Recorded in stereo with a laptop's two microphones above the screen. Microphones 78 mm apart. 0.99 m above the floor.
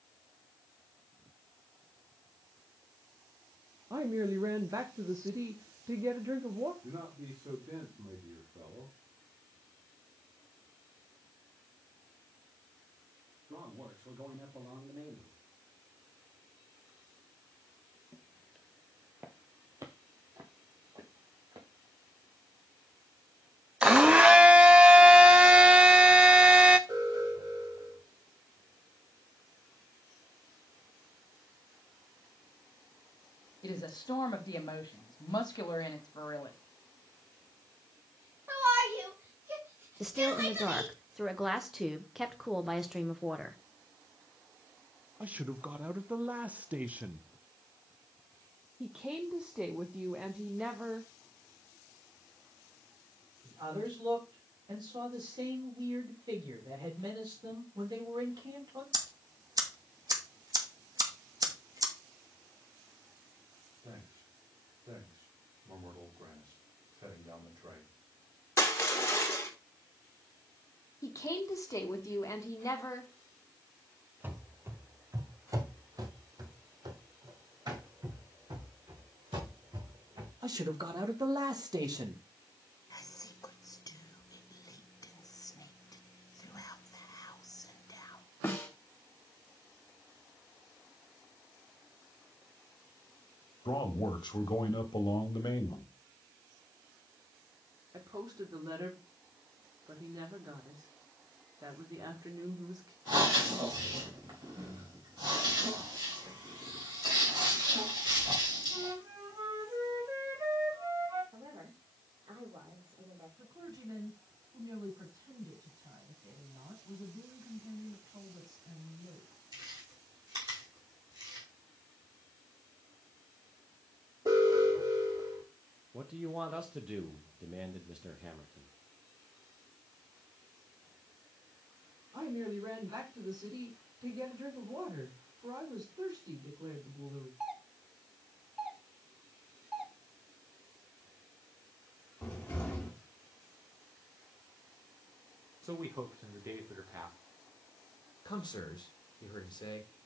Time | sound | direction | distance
3.9 | a woman speaking | 45° right (ahead or behind) | 0.8 m
6.8 | a man speaking | 75° right (ahead or behind) | 2.5 m
13.5 | a man speaking | 45° right (ahead or behind) | 1.9 m
18.1 | footsteps | 15° left (ahead or behind) | 1.1 m
23.8 | a blender | 15° right (ahead or behind) | 0.7 m
26.9 | an alarm | 55° right (ahead or behind) | 4 m
33.6 | a woman speaking | 65° left (ahead or behind) | 1.5 m
38.5 | a shout | 30° right (ahead or behind) | 1.5 m
40.0 | a woman speaking | 5° right (ahead or behind) | 0.8 m
45.2 | a man speaking | 20° right (ahead or behind) | 0.5 m
48.8 | a woman speaking | 15° right (ahead or behind) | 0.6 m
53.4 | a man speaking | 80° right | 3.5 m
58.9 | ticking | 55° right (ahead or behind) | 1.1 m
63.8 | a man speaking | 80° right | 5 m
68.6 | crushing | 35° left (ahead or behind) | 1.7 m
71.0 | a woman speaking | 45° left (ahead or behind) | 1.2 m
74.2 | running footsteps | 25° right (ahead or behind) | 1.1 m
80.4 | a man speaking | 60° right (ahead or behind) | 1.3 m
82.9 | whispering | 55° left (ahead or behind) | 0.5 m
88.4 | a snare drum | 30° left (ahead or behind) | 1.5 m
93.7 | a man speaking | 75° left (ahead or behind) | 1.2 m
97.9 | a woman speaking | 60° right (ahead or behind) | 2.5 m
103.1 | breathing | 85° right | 4 m
108.7 | a flute | 55° right (ahead or behind) | 4.5 m
111.3 | a woman speaking | 80° right | 3.5 m
113.4 | a woman speaking | 65° right (ahead or behind) | 5 m
119.5 | chewing | 70° right (ahead or behind) | 3 m
124.3 | an alarm | 60° right (ahead or behind) | 3.5 m
125.9 | a man speaking | 15° right (ahead or behind) | 1.0 m
132.1 | a woman speaking | 60° right (ahead or behind) | 3.5 m
137.4 | a doorbell | 10° right (ahead or behind) | 1.1 m
142.2 | a cupboard door | 25° left (ahead or behind) | 1.6 m
145.6 | a man speaking | 40° right (ahead or behind) | 1.1 m
148.2 | a man speaking | 75° left (ahead or behind) | 1.1 m